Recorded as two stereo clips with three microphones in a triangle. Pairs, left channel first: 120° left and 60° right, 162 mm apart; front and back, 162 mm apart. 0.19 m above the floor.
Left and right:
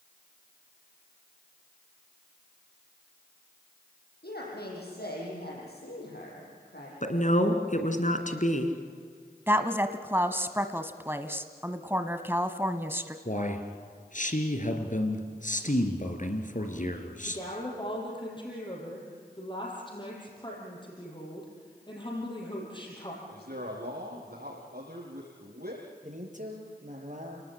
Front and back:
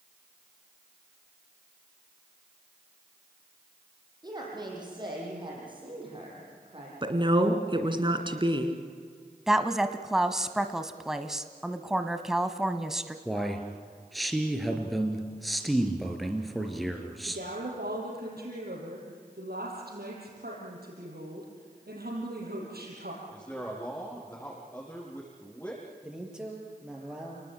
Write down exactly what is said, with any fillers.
But no, it was not to be. That was at the Klaus Spreckels place on the corner of California Street. Why, she had been steamboating for years. Down of all the country over, the last knight's partner to behold, and humbly hope she taught. Is there a law without other with the whip? Benito Manuel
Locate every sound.
4.2 s a woman speaking: 115° left, 8 m; by 6.9 s 125° left, 10.5 m
7.0 s a woman speaking: 130° left, 2.5 m
9.5 s a woman speaking: 100° right, 1.0 m
13.2 s a man speaking: 90° left, 3 m
17.2 s a woman speaking: straight behind, 6.5 m
23.3 s a man speaking: 75° right, 6.5 m
26.0 s a man speaking: 95° right, 5 m